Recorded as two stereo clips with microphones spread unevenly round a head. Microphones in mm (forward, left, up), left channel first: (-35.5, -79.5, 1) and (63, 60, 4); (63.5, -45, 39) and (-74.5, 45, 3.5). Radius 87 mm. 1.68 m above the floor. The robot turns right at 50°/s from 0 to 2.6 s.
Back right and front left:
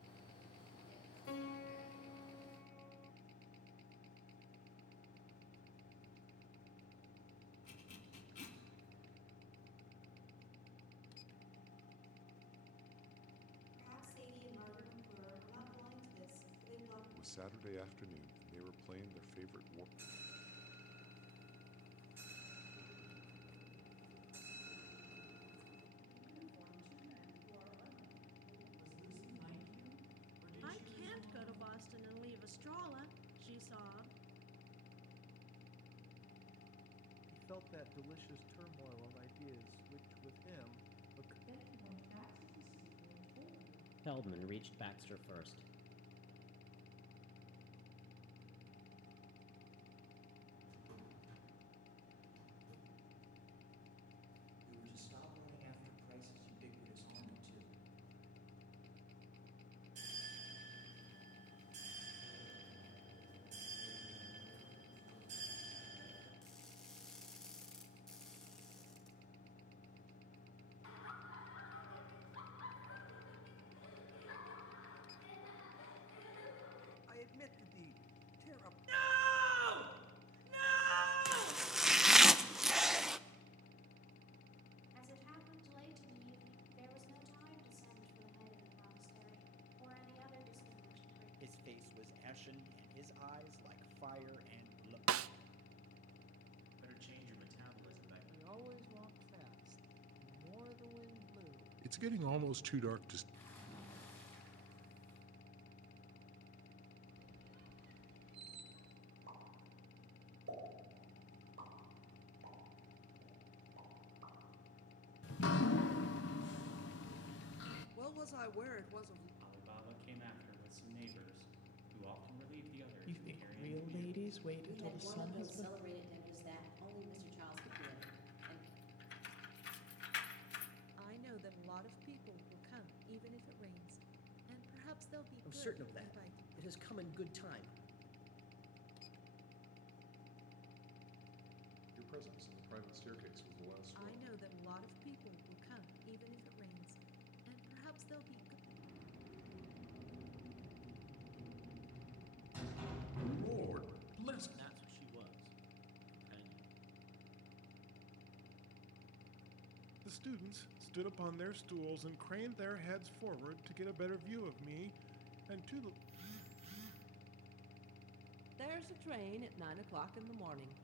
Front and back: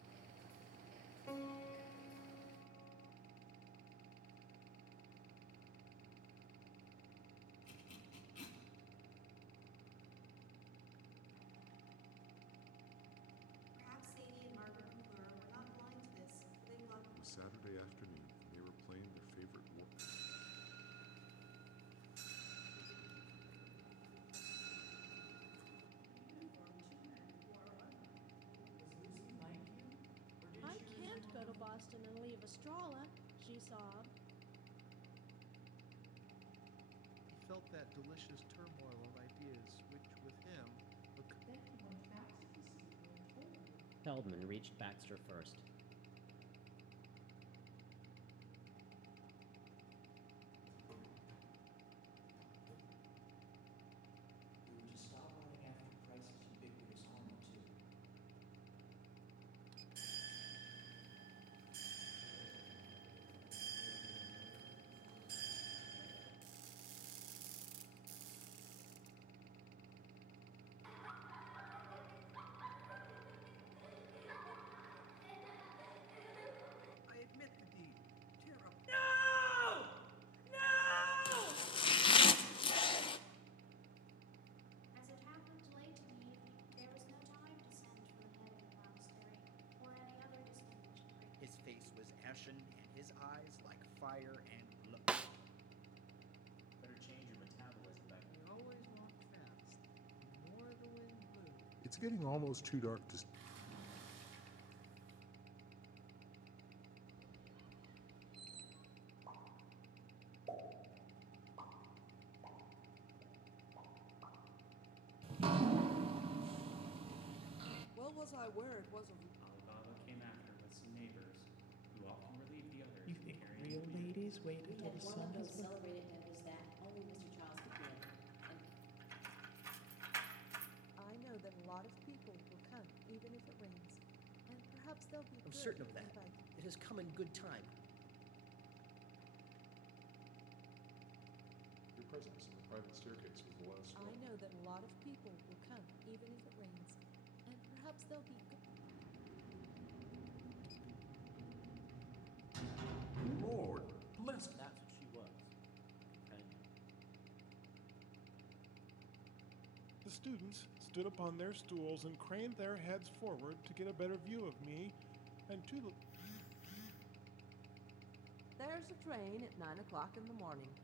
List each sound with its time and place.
1.3 s a piano: 110° right, 0.9 m; by 3.1 s 40° right, 0.9 m
7.7 s a zipper: 75° right, 3 m
13.8 s a woman speaking: 175° left, 5.5 m
17.1 s a man speaking: 30° right, 0.9 m
20.0 s a bell: 135° left, 1.2 m
26.0 s a woman speaking: 120° left, 9.5 m
28.8 s a woman speaking: 65° left, 7.5 m
30.6 s a woman speaking: 80° left, 1.0 m
37.3 s a man speaking: 155° left, 1.0 m
41.5 s a woman speaking: 105° left, 3.5 m
44.0 s a man speaking: 155° right, 0.5 m
50.7 s a drawer: 65° left, 5 m
54.6 s a man speaking: 15° left, 7 m
60.0 s a bell: 105° left, 5 m
66.4 s crushing: 150° left, 2.5 m
70.8 s laughter: 120° right, 1.8 m
77.1 s a man speaking: 50° right, 1.4 m
78.9 s a scream: 45° left, 1.7 m
81.2 s chopping: 30° right, 0.8 m
84.9 s a woman speaking: 145° left, 6 m
91.4 s a man speaking: 110° left, 1.0 m
95.1 s a snare drum: 65° left, 0.5 m
96.8 s a man speaking: 40° left, 4 m
98.3 s a woman speaking: 10° right, 1.3 m
101.8 s a man speaking: 35° left, 0.5 m
103.3 s a splash: 155° left, 9 m
107.1 s a squeak: 80° left, 2.5 m
109.3 s a pop: 80° left, 9 m
115.2 s dripping: 150° right, 0.9 m
118.0 s a woman speaking: 90° right, 1.0 m
119.4 s a man speaking: 10° left, 3.5 m
123.1 s a woman speaking: 75° right, 1.6 m
124.7 s a woman speaking: 15° left, 5 m
127.6 s keys jangling: 135° right, 1.5 m
131.0 s a woman speaking: 30° left, 0.9 m
135.4 s a man speaking: 170° right, 1.1 m
141.9 s a man speaking: 95° left, 2.5 m
143.9 s a woman speaking: 150° right, 1.1 m
148.7 s a sliding door: 135° left, 10 m
153.2 s a man speaking: 105° right, 2.5 m
154.6 s a man speaking: 40° left, 1.5 m
160.1 s a man speaking: 90° left, 0.5 m
166.0 s a phone buzzing: 5° left, 1.5 m
168.6 s a woman speaking: 70° left, 0.6 m